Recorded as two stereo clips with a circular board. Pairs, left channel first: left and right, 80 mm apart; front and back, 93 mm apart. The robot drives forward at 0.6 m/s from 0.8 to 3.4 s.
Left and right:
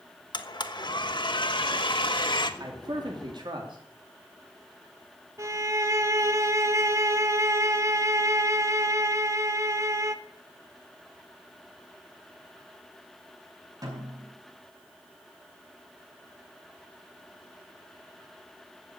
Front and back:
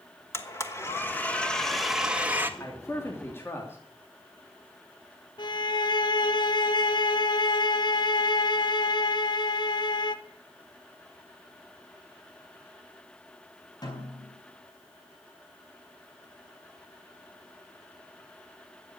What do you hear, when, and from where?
0.3 s a blender: 60° left, 1.3 m; by 2.5 s 110° left, 1.2 m
2.6 s a man speaking: 60° right, 3 m; by 3.8 s 65° right, 3 m
5.4 s a violin: 35° right, 0.8 m
13.8 s a snare drum: 50° right, 5 m